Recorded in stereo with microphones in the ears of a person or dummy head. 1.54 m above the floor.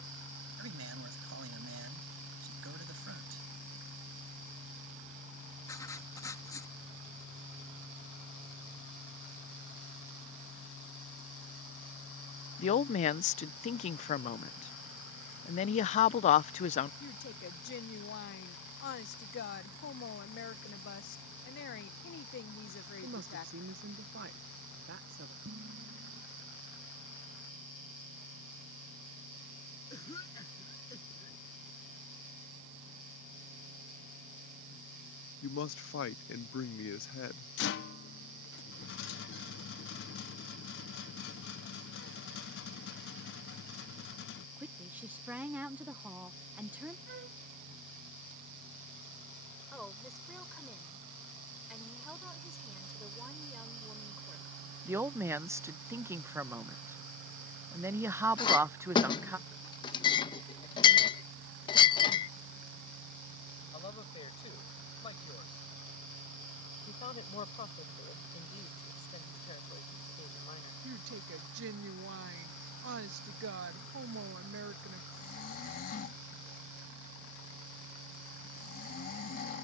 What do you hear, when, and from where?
0.6 s a man speaking: 80° right
5.7 s writing: 25° left (ahead or behind)
12.6 s a woman speaking: 50° left (ahead or behind)
17.0 s a woman speaking: 70° left (ahead or behind)
23.0 s a woman speaking: 75° right (ahead or behind)
25.4 s dishes clattering: 60° right (ahead or behind)
29.9 s a cough: 20° left (ahead or behind)
35.4 s a man speaking: 70° left (ahead or behind)
37.6 s a rattle: 65° left (ahead or behind)
44.6 s a woman speaking: 5° right (ahead or behind)
47.1 s a flute: 60° right (ahead or behind)
49.7 s a woman speaking: 5° left (ahead or behind)
54.9 s a woman speaking: 10° right (ahead or behind)
58.4 s a clink: 25° left (ahead or behind)
63.7 s a man speaking: 40° left (ahead or behind)
66.9 s a woman speaking: 45° left (ahead or behind)
70.8 s a woman speaking: 70° right (ahead or behind)
75.1 s snoring: 55° left (ahead or behind)